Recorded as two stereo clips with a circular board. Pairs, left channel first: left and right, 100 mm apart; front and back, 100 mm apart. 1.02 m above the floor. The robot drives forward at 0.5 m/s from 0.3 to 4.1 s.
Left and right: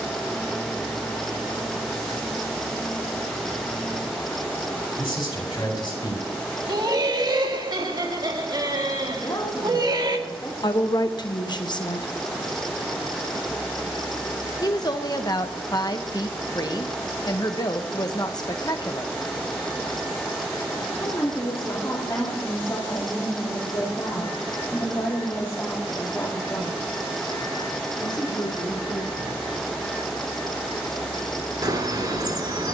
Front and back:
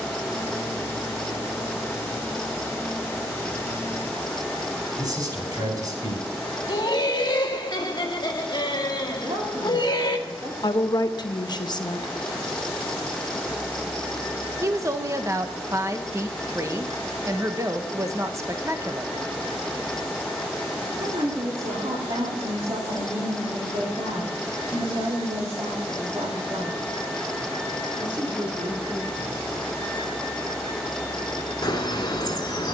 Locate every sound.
5.0 s a man speaking: 130° left, 4 m
6.7 s laughter: 45° right, 1.6 m
9.2 s a woman speaking: 140° left, 3 m
10.6 s a woman speaking: 45° left, 0.9 m
14.6 s a woman speaking: 125° left, 1.0 m
21.0 s a woman speaking: 155° left, 2.5 m
28.0 s a woman speaking: 140° left, 2.5 m
31.6 s a bird: 45° right, 2 m